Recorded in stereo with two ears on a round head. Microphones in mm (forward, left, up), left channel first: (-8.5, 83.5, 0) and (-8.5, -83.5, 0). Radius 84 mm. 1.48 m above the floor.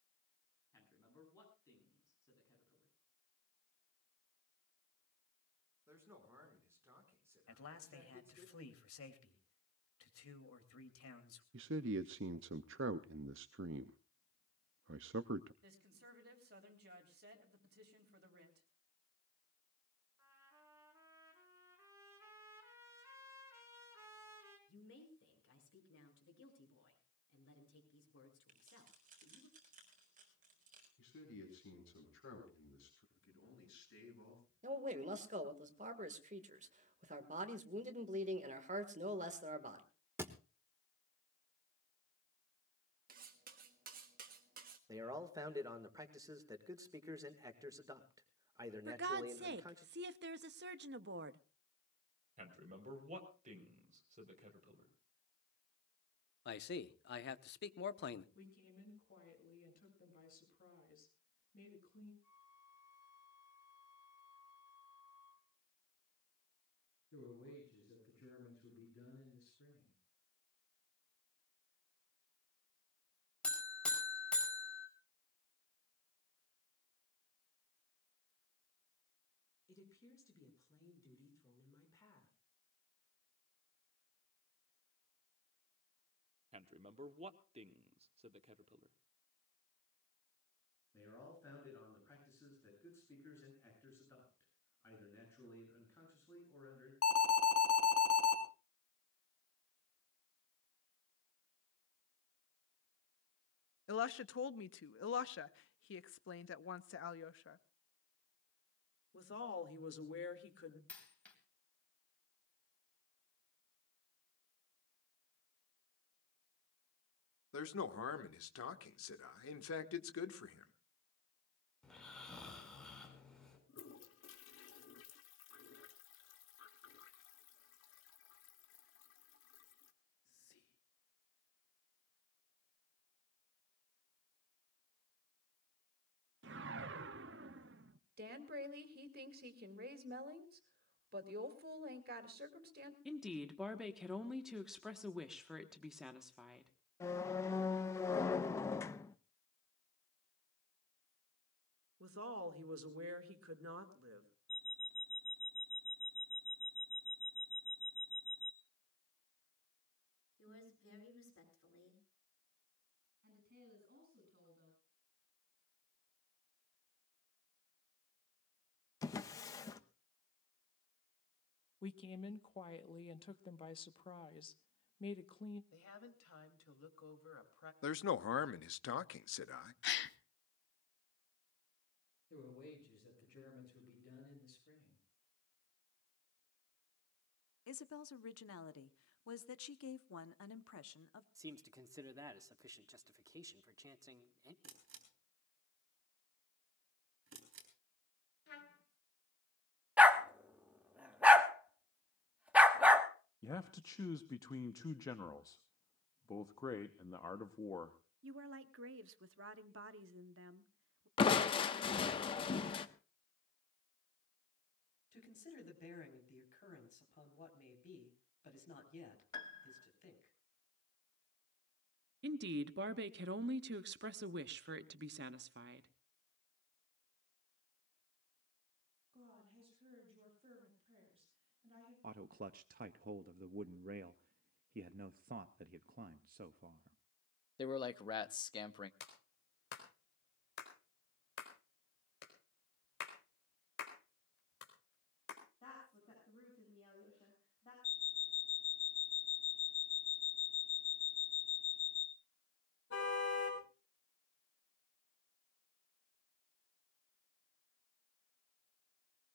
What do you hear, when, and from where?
0.7 s a man speaking: 15° left (ahead or behind), 9 m
5.9 s a man speaking: 15° right (ahead or behind), 5.5 m
7.5 s a man speaking: 75° left (ahead or behind), 3 m
11.5 s a man speaking: 70° right (ahead or behind), 0.5 m
15.6 s a woman speaking: 60° right (ahead or behind), 3.5 m
20.2 s a trumpet: 15° right (ahead or behind), 4.5 m
24.7 s a woman speaking: 70° left (ahead or behind), 7.5 m
28.5 s keys jangling: 45° right (ahead or behind), 4.5 m
31.0 s a man speaking: 75° left (ahead or behind), 5 m
33.1 s a man speaking: 70° left (ahead or behind), 9.5 m
34.6 s a man speaking: 40° right (ahead or behind), 1.8 m
40.2 s a thud: 15° right (ahead or behind), 1.2 m
43.1 s cutlery clinking: 45° right (ahead or behind), 1.5 m
44.9 s a man speaking: 20° right (ahead or behind), 1.9 m
48.9 s a woman speaking: 60° right (ahead or behind), 0.8 m
52.4 s a man speaking: 40° right (ahead or behind), 4 m
56.5 s a man speaking: 60° left (ahead or behind), 1.0 m
58.4 s a woman speaking: 50° left (ahead or behind), 8 m
62.2 s a flute: 40° left (ahead or behind), 6.5 m
67.1 s a man speaking: 60° left (ahead or behind), 10 m
73.4 s a buzzer: 5° left (ahead or behind), 5.5 m
79.7 s a woman speaking: 20° left (ahead or behind), 6.5 m
86.5 s a man speaking: 30° right (ahead or behind), 1.0 m
90.9 s a man speaking: 15° left (ahead or behind), 8.5 m
97.0 s an alarm: 85° left, 4 m
103.9 s a woman speaking: 65° left (ahead or behind), 0.9 m
109.1 s a woman speaking: 60° left (ahead or behind), 2.5 m
110.9 s a dropped coin: 5° left (ahead or behind), 3 m
117.5 s a man speaking: 85° left, 1.6 m
121.8 s snoring: 5° left (ahead or behind), 4.5 m
123.7 s a toilet flushing: 70° left (ahead or behind), 2.5 m
130.2 s whispering: 55° left (ahead or behind), 0.6 m
136.4 s a whoosh: 65° right (ahead or behind), 0.7 m
138.2 s a woman speaking: 50° right (ahead or behind), 2 m
143.1 s a woman speaking: centre (ahead or behind), 1.3 m
147.0 s a squeak: 15° left (ahead or behind), 0.6 m
152.0 s a woman speaking: 85° right, 2 m
154.5 s an alarm clock: 5° left (ahead or behind), 1.4 m
160.4 s a woman speaking: 75° left (ahead or behind), 8.5 m
163.2 s a woman speaking: 55° right (ahead or behind), 7.5 m
169.0 s a drawer: 15° left (ahead or behind), 0.8 m
171.8 s a woman speaking: 30° left (ahead or behind), 1.1 m
175.7 s a woman speaking: 90° left, 3 m
177.8 s a man speaking: 70° left (ahead or behind), 0.7 m
179.8 s a gasp: 60° left (ahead or behind), 0.8 m
182.3 s a man speaking: 55° left (ahead or behind), 9 m
187.7 s a woman speaking: 80° left, 1.0 m
191.3 s a man speaking: 15° right (ahead or behind), 0.9 m
194.6 s a camera shutter: 75° right (ahead or behind), 4 m
198.5 s a trumpet: 55° left (ahead or behind), 1.5 m
200.0 s a dog barking: 5° right (ahead or behind), 1.1 m
203.4 s a man speaking: 20° left (ahead or behind), 0.9 m
208.2 s a woman speaking: 75° right (ahead or behind), 1.0 m
211.2 s crushing: 30° left (ahead or behind), 1.0 m
215.1 s a man speaking: 45° left (ahead or behind), 4.5 m
219.3 s a piano: 20° left (ahead or behind), 1.2 m
222.2 s a woman speaking: 60° right (ahead or behind), 0.7 m
229.1 s a woman speaking: 30° right (ahead or behind), 9 m
232.0 s a man speaking: 45° right (ahead or behind), 0.5 m
237.6 s a man speaking: 25° left (ahead or behind), 0.8 m
239.0 s a clap: 65° left (ahead or behind), 4.5 m
245.6 s a woman speaking: 30° left (ahead or behind), 7 m
247.8 s an alarm clock: 45° left (ahead or behind), 2.5 m
252.9 s a car horn: 70° left (ahead or behind), 8.5 m